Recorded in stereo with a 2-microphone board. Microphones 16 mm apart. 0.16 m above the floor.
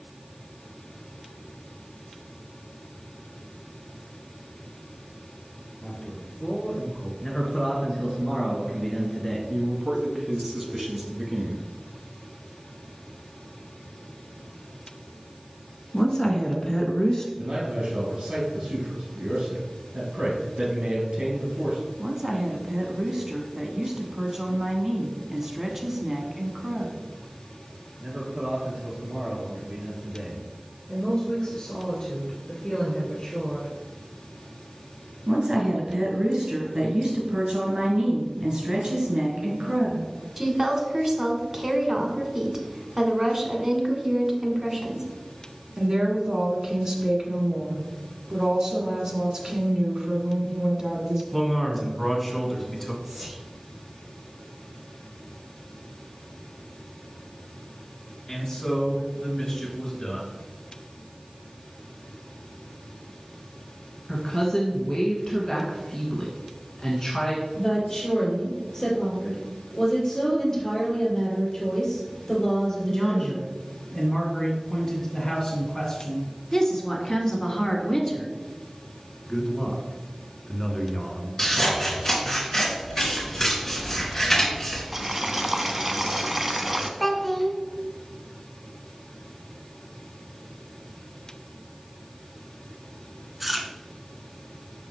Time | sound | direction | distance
5.8 | a man speaking | 45° left (ahead or behind) | 1.9 m
7.2 | a man speaking | 30° left (ahead or behind) | 1.9 m
9.5 | a man speaking | 15° right (ahead or behind) | 1.5 m
15.9 | a woman speaking | 40° left (ahead or behind) | 1.5 m
17.4 | a man speaking | 70° right (ahead or behind) | 3.5 m
22.0 | a woman speaking | 25° right (ahead or behind) | 1.1 m
28.0 | a man speaking | 60° right (ahead or behind) | 2.5 m
30.9 | a woman speaking | 40° left (ahead or behind) | 2 m
35.3 | a woman speaking | 55° right (ahead or behind) | 2.5 m
40.4 | a woman speaking | 25° right (ahead or behind) | 1.3 m
45.8 | a woman speaking | 40° right (ahead or behind) | 1.7 m
51.3 | a man speaking | 10° left (ahead or behind) | 1.4 m
53.0 | whispering | 5° right (ahead or behind) | 2 m
58.3 | a man speaking | 45° left (ahead or behind) | 2.5 m
64.1 | a woman speaking | 35° left (ahead or behind) | 1.5 m
67.5 | a woman speaking | 30° left (ahead or behind) | 3 m
72.9 | a man speaking | 25° left (ahead or behind) | 1.6 m
76.5 | a woman speaking | 40° left (ahead or behind) | 1.7 m
79.3 | a man speaking | 40° left (ahead or behind) | 1.4 m
81.4 | scissors | 25° left (ahead or behind) | 2.5 m
84.9 | boiling | 15° right (ahead or behind) | 0.6 m
87.0 | a child speaking | 10° left (ahead or behind) | 1.1 m
93.4 | chewing | 5° right (ahead or behind) | 0.9 m